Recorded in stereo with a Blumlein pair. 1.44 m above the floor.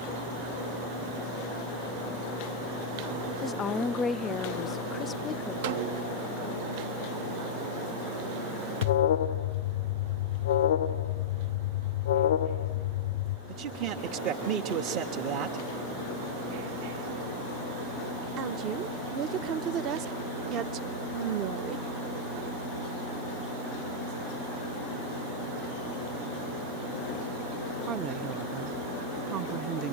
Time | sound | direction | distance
3.4 | a woman speaking | 20° left | 0.5 m
5.6 | a snare drum | 55° right | 0.6 m
8.8 | an alarm | 60° left | 0.5 m
13.5 | a man speaking | 40° right | 1.1 m
18.4 | a woman speaking | 35° right | 0.9 m
27.9 | a woman speaking | 30° right | 0.7 m